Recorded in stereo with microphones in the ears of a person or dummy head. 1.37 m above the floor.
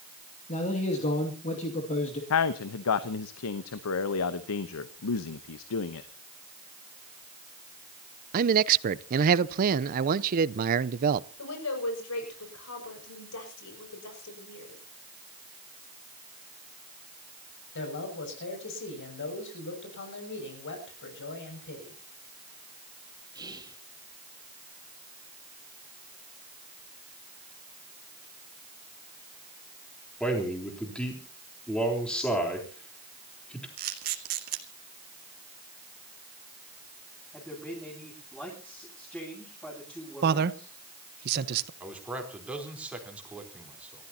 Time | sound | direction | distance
0.5 | a man speaking | 35° left (ahead or behind) | 2.5 m
2.3 | a man speaking | 75° left (ahead or behind) | 1.0 m
8.3 | a man speaking | 55° right (ahead or behind) | 0.7 m
11.4 | a woman speaking | 75° left (ahead or behind) | 6.5 m
17.8 | a man speaking | 60° left (ahead or behind) | 6.5 m
23.3 | whispering | 20° right (ahead or behind) | 2.5 m
30.2 | a man speaking | centre (ahead or behind) | 3.5 m
33.8 | a camera shutter | 50° right (ahead or behind) | 2 m
37.3 | a man speaking | 5° left (ahead or behind) | 10 m
40.2 | a man speaking | 60° right (ahead or behind) | 1.2 m
41.8 | a man speaking | 5° right (ahead or behind) | 4 m